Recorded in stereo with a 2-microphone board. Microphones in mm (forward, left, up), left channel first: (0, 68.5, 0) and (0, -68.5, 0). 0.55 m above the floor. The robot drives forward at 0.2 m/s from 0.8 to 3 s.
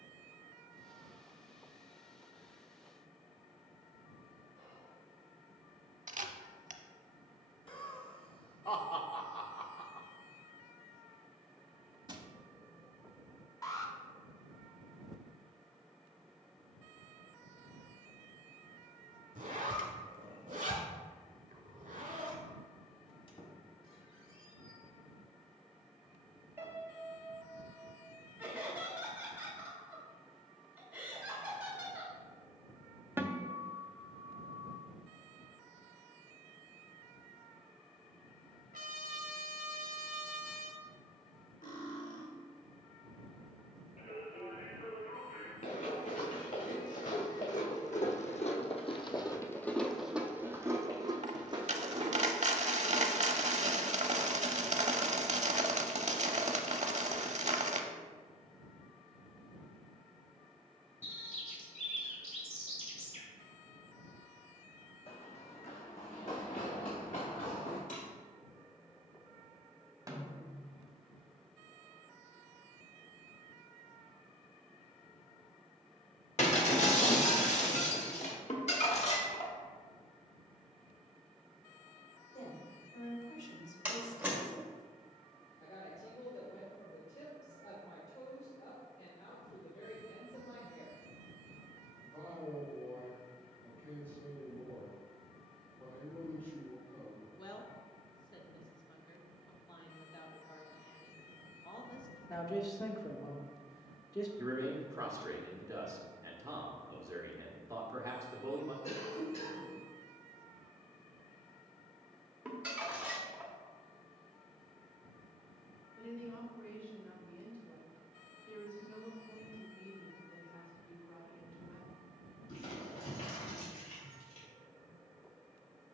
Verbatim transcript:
Her impressions were extensive. I got a tingle that went from the tips of my toes up and out through the very ends of my hair. Come on, old boy. I can't say any more, but I know that you will come. Well, said Missus Munger, complying without regard to Annie, all this time. Now just think for a moment. Just He remained prostrate in the dust, and Tom, observing him, thought perhaps the bully might... But in the operation of the intellect, there is no appointed medium that has to be brought into act.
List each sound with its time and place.
4.5 s whispering: 35° right (ahead or behind), 2.5 m
6.1 s a camera shutter: 65° right (ahead or behind), 0.5 m
7.7 s laughter: 40° left (ahead or behind), 1.0 m
12.1 s crushing: 30° right (ahead or behind), 0.6 m
13.6 s an alarm: 25° left (ahead or behind), 0.8 m
19.4 s a zipper: 70° right (ahead or behind), 1.2 m
23.1 s a squeak: 40° left (ahead or behind), 1.4 m
26.6 s a piano: 20° right (ahead or behind), 2.5 m
28.4 s laughter: 10° right (ahead or behind), 2 m
33.2 s a guitar: 15° right (ahead or behind), 0.6 m
38.7 s a trumpet: 80° right, 1.1 m
41.6 s cutlery clinking: 75° left (ahead or behind), 1.8 m
44.0 s singing: 75° left (ahead or behind), 3 m
45.6 s running footsteps: 70° left (ahead or behind), 2 m; by 52.2 s 40° right (ahead or behind), 1.7 m
51.2 s a dropped coin: 55° right (ahead or behind), 0.6 m
61.0 s a bird: 65° left (ahead or behind), 2 m
65.1 s running footsteps: 45° left (ahead or behind), 1.1 m; by 67.8 s 60° left (ahead or behind), 2.5 m
67.9 s breaking glass: 80° left, 3 m
70.1 s a snare drum: 25° right (ahead or behind), 1.3 m
76.4 s breaking glass: 60° left (ahead or behind), 1.2 m
78.5 s crumpling: 55° left (ahead or behind), 1.2 m
82.3 s a woman speaking: 60° left (ahead or behind), 1.7 m
83.8 s a door slam: 10° right (ahead or behind), 1.5 m
85.6 s a woman speaking: 55° left (ahead or behind), 1.6 m
92.0 s a man speaking: 10° left (ahead or behind), 2.0 m
97.4 s a woman speaking: 35° left (ahead or behind), 1.0 m
102.3 s a man speaking: 25° left (ahead or behind), 0.9 m
104.4 s a man speaking: 20° right (ahead or behind), 1.5 m
108.8 s a cough: 55° left (ahead or behind), 1.4 m
112.5 s crumpling: 10° right (ahead or behind), 1.3 m
116.0 s a woman speaking: 10° left (ahead or behind), 2 m
122.5 s crumpling: 70° left (ahead or behind), 3 m